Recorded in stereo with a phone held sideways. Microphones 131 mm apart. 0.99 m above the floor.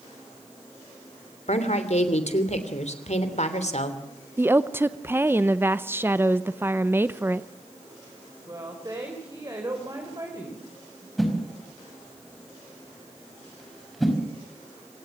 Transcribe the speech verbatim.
Bernhardt gave me two pictures, painted by herself. The oak took pay in the vast shadows the fire made for it. Well, thank ye. I don't mind fighting.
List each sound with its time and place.
1.5 s a woman speaking: 60° left (ahead or behind), 3 m
4.4 s a woman speaking: 20° right (ahead or behind), 0.7 m
8.5 s a woman speaking: 30° right (ahead or behind), 3.5 m
11.2 s a whoosh: centre (ahead or behind), 5 m